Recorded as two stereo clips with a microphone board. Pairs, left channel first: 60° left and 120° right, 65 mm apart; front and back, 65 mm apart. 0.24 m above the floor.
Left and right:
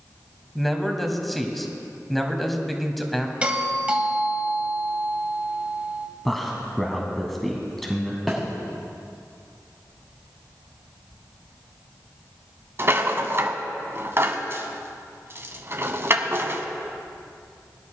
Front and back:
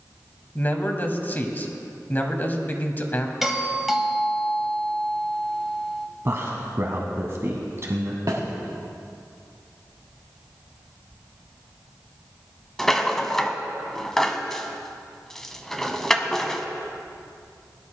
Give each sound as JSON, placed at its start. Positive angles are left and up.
{"t": 0.6, "sound": "a man speaking", "azimuth_deg": -25, "distance_m": 1.2}
{"t": 3.4, "sound": "a doorbell", "azimuth_deg": -105, "distance_m": 1.5}
{"t": 6.2, "sound": "a man speaking", "azimuth_deg": 145, "distance_m": 1.5}
{"t": 8.3, "sound": "a thud", "azimuth_deg": 150, "distance_m": 4.5}
{"t": 12.8, "sound": "a rattle", "azimuth_deg": -80, "distance_m": 0.9}